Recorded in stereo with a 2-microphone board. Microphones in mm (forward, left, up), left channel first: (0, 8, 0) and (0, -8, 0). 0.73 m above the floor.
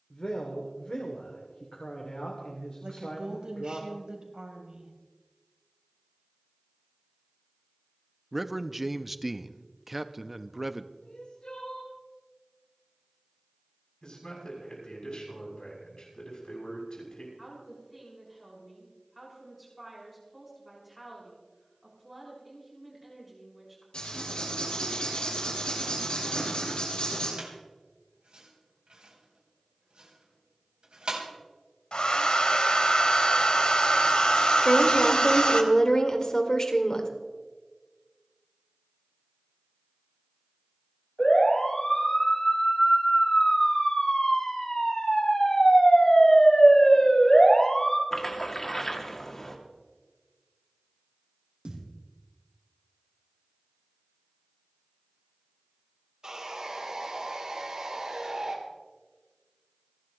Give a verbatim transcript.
"Vel Vela!" he cried out in his like a excitement, golden dropping shielded army. Reverend James Dean, captain and brevet. His method had the additional advantage that if they were to take out of the thing that held me, out from its fires pulsed vitality, a flood of inhuman energy in which Brown tassels and glittering of silver streamlets.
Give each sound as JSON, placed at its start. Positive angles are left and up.
{"t": 0.1, "sound": "a man speaking", "side_deg": 70, "distance_m": 2.0}
{"t": 2.8, "sound": "a woman speaking", "side_deg": -65, "distance_m": 3.5}
{"t": 8.3, "sound": "a man speaking", "side_deg": -15, "distance_m": 0.6}
{"t": 11.0, "sound": "crying", "side_deg": 75, "distance_m": 6.0}
{"t": 14.0, "sound": "a man speaking", "side_deg": 60, "distance_m": 6.5}
{"t": 17.4, "sound": "a woman speaking", "side_deg": -5, "distance_m": 7.0}
{"t": 23.9, "sound": "writing", "side_deg": 85, "distance_m": 8.5}
{"t": 27.4, "sound": "a squeak", "side_deg": -70, "distance_m": 3.0}
{"t": 31.9, "sound": "a hair dryer", "side_deg": 70, "distance_m": 1.4}
{"t": 34.6, "sound": "a woman speaking", "side_deg": 40, "distance_m": 2.0}
{"t": 41.2, "sound": "a siren", "side_deg": 55, "distance_m": 8.5}
{"t": 48.1, "sound": "a splash", "side_deg": 25, "distance_m": 1.8}
{"t": 51.6, "sound": "a thud", "side_deg": -80, "distance_m": 4.0}
{"t": 56.2, "sound": "sawing", "side_deg": -45, "distance_m": 2.5}